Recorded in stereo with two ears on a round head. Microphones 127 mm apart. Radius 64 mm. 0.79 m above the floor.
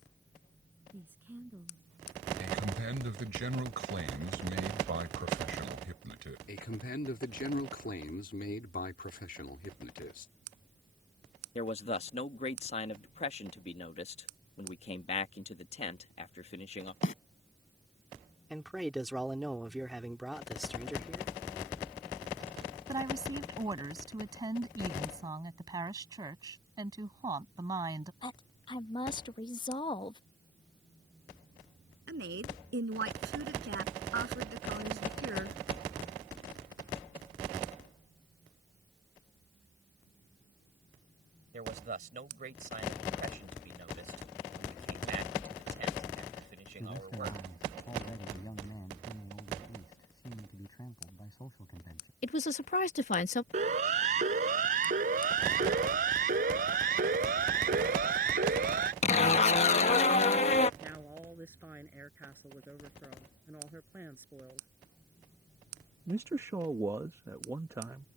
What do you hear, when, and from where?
0.9 s a woman speaking: 15° right (ahead or behind)
2.4 s a man speaking: 75° right (ahead or behind)
6.5 s a man speaking: 60° left (ahead or behind)
11.6 s a man speaking: 45° left (ahead or behind)
17.0 s a bird: 55° left (ahead or behind)
18.5 s a man speaking: centre (ahead or behind)
22.9 s a woman speaking: 25° right (ahead or behind)
28.2 s a woman speaking: 30° left (ahead or behind)
32.1 s a woman speaking: 80° right
41.5 s a man speaking: 55° right (ahead or behind)
46.8 s a man speaking: 25° left (ahead or behind)
52.2 s a woman speaking: 50° left (ahead or behind)
53.5 s a siren: 50° right (ahead or behind); by 58.9 s 65° right (ahead or behind)
59.0 s a zipper: 45° left (ahead or behind)
60.8 s a woman speaking: 15° right (ahead or behind)
66.1 s a man speaking: 20° right (ahead or behind)